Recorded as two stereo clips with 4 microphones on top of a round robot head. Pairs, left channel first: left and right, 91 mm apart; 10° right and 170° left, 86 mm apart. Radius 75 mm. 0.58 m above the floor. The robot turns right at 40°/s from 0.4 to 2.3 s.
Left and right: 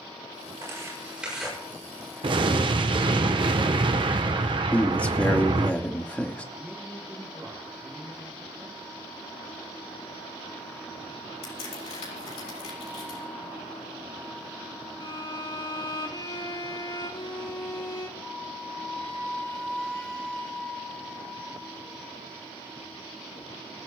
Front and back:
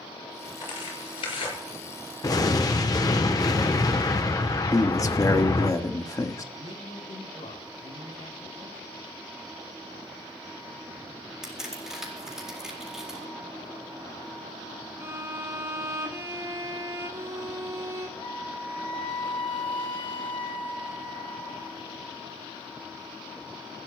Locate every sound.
0.6 s tearing paper: 35° right, 6 m; by 1.6 s 5° left, 6 m
2.2 s an explosion: 60° right, 1.0 m
4.7 s a man speaking: 20° left, 1.3 m
6.5 s a man speaking: 10° right, 6.5 m
11.4 s a crack: 85° left, 5 m
15.0 s a violin: 120° left, 2 m
18.2 s a flute: 10° left, 1.8 m